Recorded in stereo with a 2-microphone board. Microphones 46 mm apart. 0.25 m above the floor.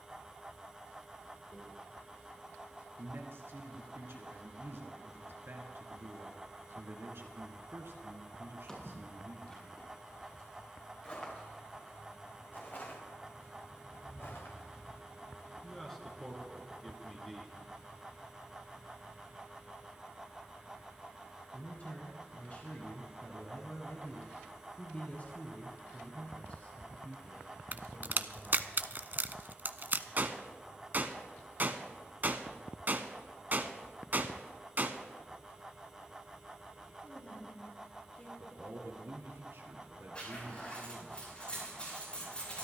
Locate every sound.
1.5 s a microwave: 60° left (ahead or behind), 4.5 m
3.0 s a man speaking: 65° right (ahead or behind), 3 m
8.7 s footsteps: 15° left (ahead or behind), 8 m; by 15.0 s 65° left (ahead or behind), 5 m
15.6 s a man speaking: 10° left (ahead or behind), 3 m
21.5 s a man speaking: 40° left (ahead or behind), 2 m
27.7 s a crack: 45° right (ahead or behind), 0.6 m
30.2 s a gunshot: 45° right (ahead or behind), 0.9 m
37.0 s a woman speaking: 25° left (ahead or behind), 6.5 m
38.4 s a man speaking: 65° right (ahead or behind), 2.5 m
40.1 s a zipper: 25° left (ahead or behind), 9 m